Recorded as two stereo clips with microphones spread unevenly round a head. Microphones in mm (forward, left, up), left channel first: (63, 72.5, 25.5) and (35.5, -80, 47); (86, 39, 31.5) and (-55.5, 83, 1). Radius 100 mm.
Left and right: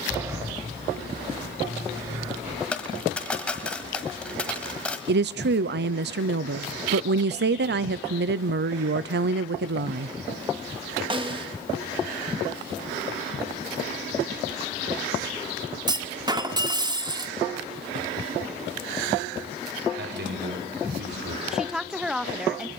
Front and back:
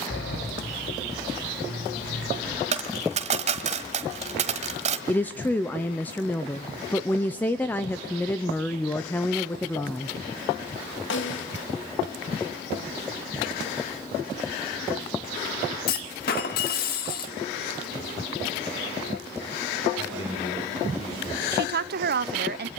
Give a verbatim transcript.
It is true I am Mister Milder, but when you say that I have committed murder, you are telling a wicked lie. She talked to her officer and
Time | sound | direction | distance
0.1 | a sliding door | 30° right | 3.5 m
2.7 | a dropped coin | 175° left | 1.4 m
5.1 | a woman speaking | 105° right | 0.6 m
11.1 | a snare drum | 40° right | 3 m
15.9 | a clunk | 40° right | 1.9 m
20.0 | a man speaking | 85° right | 5 m
21.5 | a woman speaking | 170° left | 0.8 m